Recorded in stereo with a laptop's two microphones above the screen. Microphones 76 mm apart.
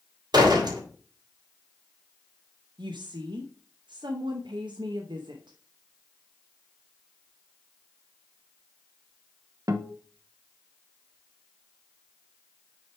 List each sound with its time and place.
0.3 s a door slam: 65° right (ahead or behind), 3.5 m
2.8 s a woman speaking: 80° right, 0.8 m
9.7 s a guitar: 50° right (ahead or behind), 0.8 m